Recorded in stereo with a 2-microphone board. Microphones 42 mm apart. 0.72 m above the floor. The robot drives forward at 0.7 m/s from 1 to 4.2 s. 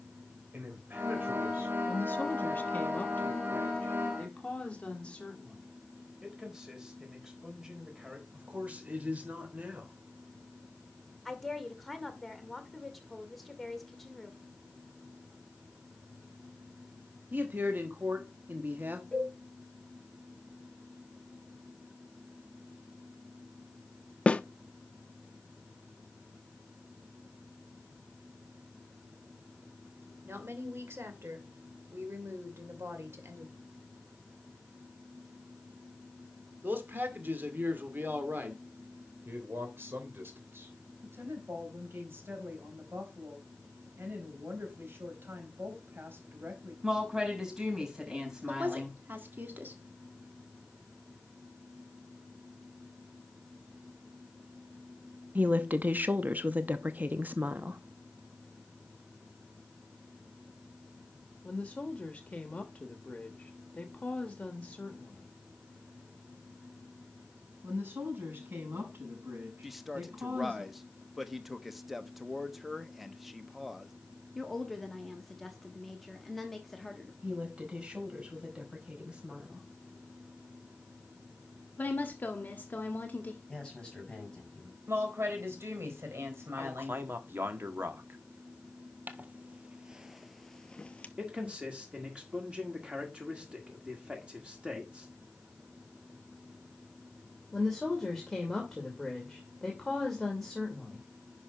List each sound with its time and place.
0.5 s a man speaking: 45° right (ahead or behind), 2.5 m; by 1.8 s 55° right (ahead or behind), 2.5 m
1.9 s a woman speaking: 45° left (ahead or behind), 1.2 m; by 5.7 s 25° left (ahead or behind), 1.9 m
6.2 s a man speaking: 15° right (ahead or behind), 4 m
8.3 s a man speaking: 35° right (ahead or behind), 3.5 m
11.2 s a woman speaking: centre (ahead or behind), 1.9 m
17.3 s a man speaking: 50° right (ahead or behind), 1.1 m
19.1 s a cowbell: 25° left (ahead or behind), 5 m
24.3 s a snare drum: 25° left (ahead or behind), 0.6 m
30.2 s a woman speaking: 70° right (ahead or behind), 2.5 m
36.6 s a man speaking: 50° right (ahead or behind), 2 m
39.2 s a man speaking: 60° right (ahead or behind), 3 m
41.0 s a woman speaking: 60° right (ahead or behind), 3.5 m
46.8 s a woman speaking: 15° right (ahead or behind), 5.5 m
48.5 s a woman speaking: 50° right (ahead or behind), 1.5 m
55.4 s a woman speaking: 40° right (ahead or behind), 0.7 m
61.4 s a woman speaking: 25° left (ahead or behind), 1.1 m
67.6 s a woman speaking: 60° right (ahead or behind), 5.5 m
69.6 s a man speaking: 5° right (ahead or behind), 1.0 m
74.3 s a woman speaking: 5° left (ahead or behind), 1.2 m
77.2 s a woman speaking: 25° right (ahead or behind), 4.5 m
81.8 s a woman speaking: 45° left (ahead or behind), 1.3 m
83.5 s a man speaking: 15° left (ahead or behind), 5.5 m
84.9 s a woman speaking: 75° right (ahead or behind), 4.5 m
86.6 s a man speaking: 55° right (ahead or behind), 1.5 m
89.1 s footsteps: 45° right (ahead or behind), 0.9 m; by 91.1 s 30° left (ahead or behind), 0.8 m
91.2 s a man speaking: 25° right (ahead or behind), 1.9 m
97.5 s a woman speaking: 5° left (ahead or behind), 2.5 m